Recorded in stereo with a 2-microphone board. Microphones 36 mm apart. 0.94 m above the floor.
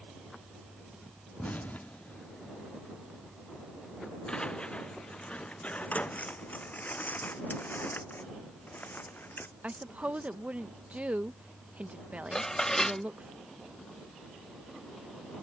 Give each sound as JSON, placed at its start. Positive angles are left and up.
{"t": 1.4, "sound": "an explosion", "side_deg": 50}
{"t": 4.3, "sound": "footsteps", "side_deg": 25}
{"t": 9.6, "sound": "a woman speaking", "side_deg": -40}
{"t": 12.3, "sound": "dishes clattering", "side_deg": 15}